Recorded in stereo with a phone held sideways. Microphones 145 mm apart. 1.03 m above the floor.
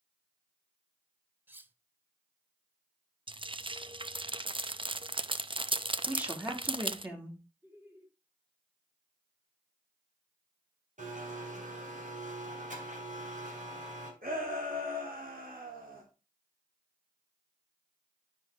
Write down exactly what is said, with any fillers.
We shall have to whip him.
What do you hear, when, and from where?
1.5 s cutlery clinking: 15° right (ahead or behind), 0.6 m
3.3 s frying: 35° right (ahead or behind), 0.6 m
6.1 s a woman speaking: 10° right (ahead or behind), 2.5 m
7.6 s laughter: 15° right (ahead or behind), 2.5 m
11.0 s a blender: 60° right (ahead or behind), 4 m
14.2 s a shout: 80° right, 2.5 m